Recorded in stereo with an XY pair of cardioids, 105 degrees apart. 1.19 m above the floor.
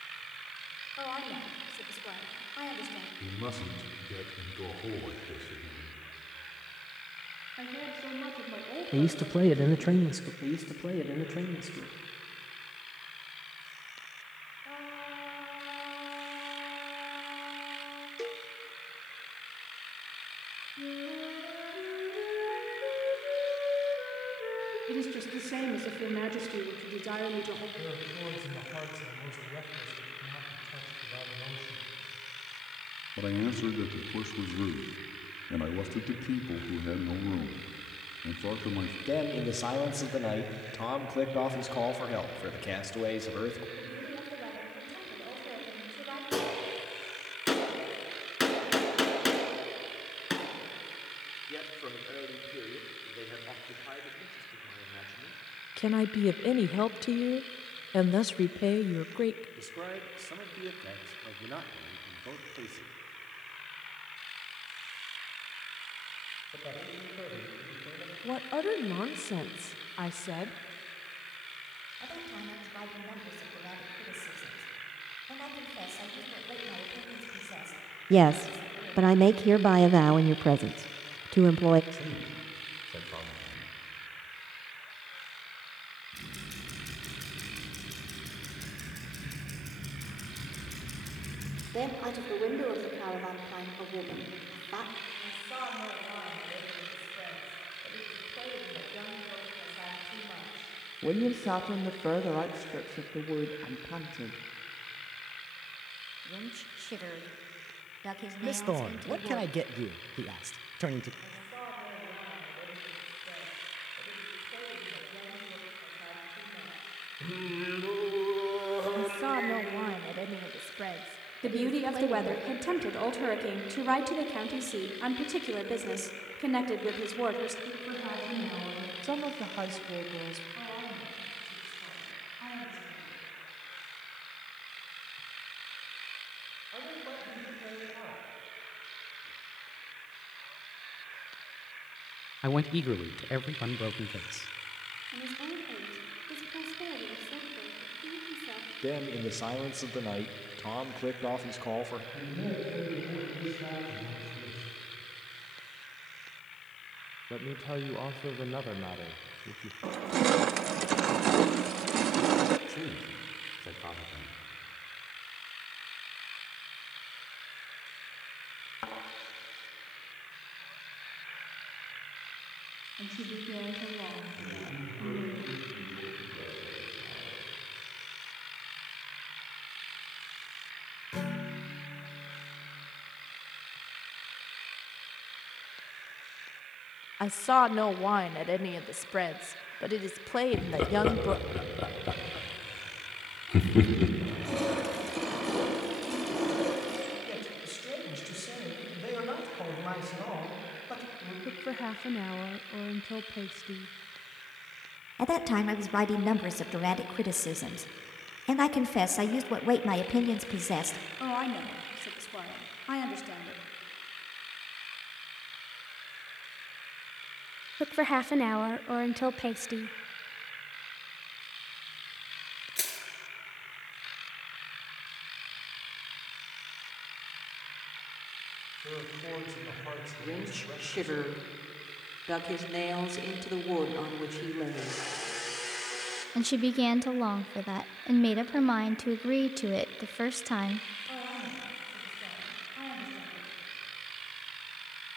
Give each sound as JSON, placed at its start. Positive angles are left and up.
{"t": 1.0, "sound": "a woman speaking", "azimuth_deg": 50, "distance_m": 4.0}
{"t": 3.2, "sound": "a man speaking", "azimuth_deg": 15, "distance_m": 4.5}
{"t": 7.6, "sound": "a woman speaking", "azimuth_deg": -20, "distance_m": 3.5}
{"t": 8.9, "sound": "a man speaking", "azimuth_deg": 0, "distance_m": 0.7}
{"t": 10.4, "sound": "a man speaking", "azimuth_deg": 15, "distance_m": 1.8}
{"t": 14.7, "sound": "a trumpet", "azimuth_deg": 35, "distance_m": 5.5}
{"t": 18.2, "sound": "a cowbell", "azimuth_deg": 5, "distance_m": 1.1}
{"t": 20.8, "sound": "a flute", "azimuth_deg": 35, "distance_m": 4.0}
{"t": 24.9, "sound": "a woman speaking", "azimuth_deg": -60, "distance_m": 2.5}
{"t": 27.8, "sound": "a man speaking", "azimuth_deg": 20, "distance_m": 6.5}
{"t": 33.2, "sound": "a man speaking", "azimuth_deg": 65, "distance_m": 2.0}
{"t": 39.1, "sound": "a man speaking", "azimuth_deg": 40, "distance_m": 3.0}
{"t": 43.8, "sound": "a woman speaking", "azimuth_deg": -55, "distance_m": 8.0}
{"t": 46.3, "sound": "a gunshot", "azimuth_deg": 10, "distance_m": 5.0}
{"t": 51.5, "sound": "a man speaking", "azimuth_deg": 25, "distance_m": 4.0}
{"t": 55.8, "sound": "a woman speaking", "azimuth_deg": 60, "distance_m": 0.6}
{"t": 59.6, "sound": "a man speaking", "azimuth_deg": -40, "distance_m": 2.5}
{"t": 66.5, "sound": "a man speaking", "azimuth_deg": 20, "distance_m": 5.0}
{"t": 68.2, "sound": "a woman speaking", "azimuth_deg": 50, "distance_m": 1.4}
{"t": 72.0, "sound": "a woman speaking", "azimuth_deg": -20, "distance_m": 7.0}
{"t": 78.1, "sound": "a woman speaking", "azimuth_deg": -40, "distance_m": 0.5}
{"t": 81.9, "sound": "a man speaking", "azimuth_deg": -20, "distance_m": 4.0}
{"t": 86.1, "sound": "ticking", "azimuth_deg": -15, "distance_m": 8.0}
{"t": 91.7, "sound": "a woman speaking", "azimuth_deg": -45, "distance_m": 4.5}
{"t": 95.2, "sound": "a woman speaking", "azimuth_deg": -35, "distance_m": 7.0}
{"t": 101.0, "sound": "a woman speaking", "azimuth_deg": 5, "distance_m": 1.5}
{"t": 106.2, "sound": "a woman speaking", "azimuth_deg": -30, "distance_m": 2.5}
{"t": 108.4, "sound": "a man speaking", "azimuth_deg": -45, "distance_m": 0.7}
{"t": 111.2, "sound": "a woman speaking", "azimuth_deg": -70, "distance_m": 4.5}
{"t": 117.2, "sound": "singing", "azimuth_deg": -5, "distance_m": 3.5}
{"t": 119.0, "sound": "a woman speaking", "azimuth_deg": -55, "distance_m": 1.1}
{"t": 121.4, "sound": "a woman speaking", "azimuth_deg": -20, "distance_m": 2.5}
{"t": 127.7, "sound": "a woman speaking", "azimuth_deg": -55, "distance_m": 10.0}
{"t": 129.0, "sound": "a woman speaking", "azimuth_deg": -45, "distance_m": 2.5}
{"t": 130.6, "sound": "a woman speaking", "azimuth_deg": -55, "distance_m": 9.5}
{"t": 136.7, "sound": "a woman speaking", "azimuth_deg": -40, "distance_m": 6.0}
{"t": 142.4, "sound": "a man speaking", "azimuth_deg": 25, "distance_m": 0.8}
{"t": 145.1, "sound": "a woman speaking", "azimuth_deg": -45, "distance_m": 3.5}
{"t": 148.8, "sound": "a man speaking", "azimuth_deg": 5, "distance_m": 1.9}
{"t": 152.1, "sound": "a man speaking", "azimuth_deg": -5, "distance_m": 9.0}
{"t": 157.3, "sound": "a man speaking", "azimuth_deg": 5, "distance_m": 1.2}
{"t": 159.8, "sound": "crushing", "azimuth_deg": -65, "distance_m": 0.7}
{"t": 162.7, "sound": "a man speaking", "azimuth_deg": 10, "distance_m": 3.0}
{"t": 168.8, "sound": "a thud", "azimuth_deg": 70, "distance_m": 4.0}
{"t": 173.0, "sound": "a woman speaking", "azimuth_deg": -30, "distance_m": 3.5}
{"t": 174.4, "sound": "a man speaking", "azimuth_deg": -70, "distance_m": 10.0}
{"t": 181.1, "sound": "a guitar", "azimuth_deg": 40, "distance_m": 2.5}
{"t": 187.2, "sound": "a woman speaking", "azimuth_deg": 40, "distance_m": 0.8}
{"t": 190.5, "sound": "laughter", "azimuth_deg": 45, "distance_m": 2.5}
{"t": 194.2, "sound": "crushing", "azimuth_deg": -5, "distance_m": 7.5}
{"t": 197.3, "sound": "a man speaking", "azimuth_deg": 15, "distance_m": 8.0}
{"t": 201.4, "sound": "a woman speaking", "azimuth_deg": 30, "distance_m": 0.8}
{"t": 205.2, "sound": "a woman speaking", "azimuth_deg": 35, "distance_m": 1.4}
{"t": 211.2, "sound": "a woman speaking", "azimuth_deg": 55, "distance_m": 2.5}
{"t": 217.8, "sound": "a woman speaking", "azimuth_deg": 0, "distance_m": 0.5}
{"t": 222.8, "sound": "crushing", "azimuth_deg": 15, "distance_m": 4.5}
{"t": 228.8, "sound": "a man speaking", "azimuth_deg": 5, "distance_m": 6.5}
{"t": 230.2, "sound": "a woman speaking", "azimuth_deg": 5, "distance_m": 3.0}
{"t": 234.7, "sound": "a blender", "azimuth_deg": 10, "distance_m": 3.5}
{"t": 236.3, "sound": "a woman speaking", "azimuth_deg": 0, "distance_m": 0.8}
{"t": 241.1, "sound": "a woman speaking", "azimuth_deg": -20, "distance_m": 6.5}